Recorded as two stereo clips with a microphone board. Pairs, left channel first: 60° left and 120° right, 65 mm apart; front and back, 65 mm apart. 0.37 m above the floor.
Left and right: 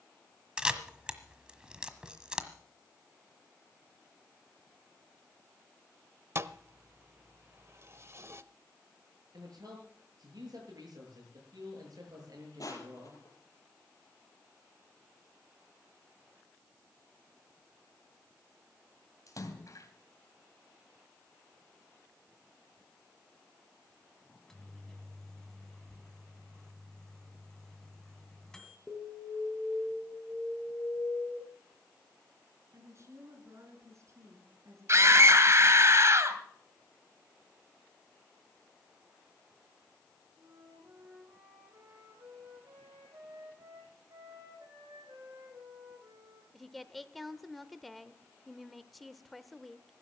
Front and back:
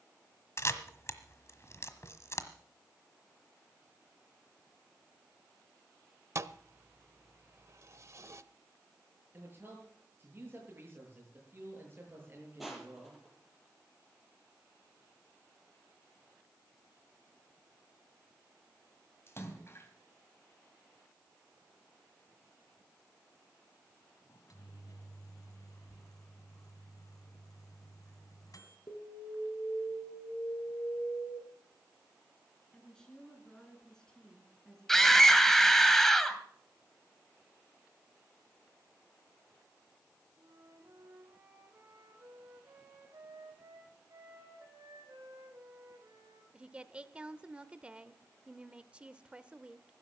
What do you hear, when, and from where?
0.6 s a camera shutter: 45° right, 1.3 m
6.3 s a thud: 155° right, 0.6 m
9.3 s a man speaking: 125° right, 8 m
12.6 s crushing: 90° left, 3.5 m
19.3 s a splash: 45° left, 2.5 m
24.3 s a microwave: 20° right, 1.9 m
28.9 s an alarm: 25° right, 3.5 m
32.7 s a woman speaking: 80° right, 4.5 m
34.9 s a scream: 85° right, 2.0 m
40.4 s a flute: 140° right, 5 m
46.5 s a woman speaking: 150° left, 0.8 m